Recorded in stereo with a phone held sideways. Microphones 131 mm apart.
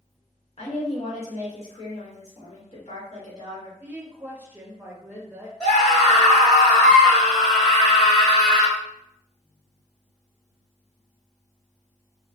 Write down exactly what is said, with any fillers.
I knew he wanted to make his queer noises for me, to bark like a dog or... He didn't question if I would that...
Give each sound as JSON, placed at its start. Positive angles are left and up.
{"t": 0.6, "sound": "a woman speaking", "side_deg": 50, "distance_m": 1.3}
{"t": 3.8, "sound": "a woman speaking", "side_deg": -15, "distance_m": 0.9}
{"t": 5.6, "sound": "a scream", "side_deg": 10, "distance_m": 1.1}